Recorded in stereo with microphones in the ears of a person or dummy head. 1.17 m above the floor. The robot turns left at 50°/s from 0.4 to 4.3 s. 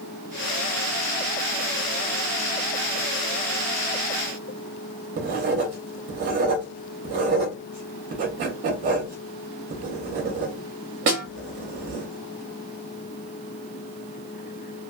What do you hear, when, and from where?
5.2 s writing: 40° right (ahead or behind), 0.8 m
11.1 s a snare drum: 40° right (ahead or behind), 0.7 m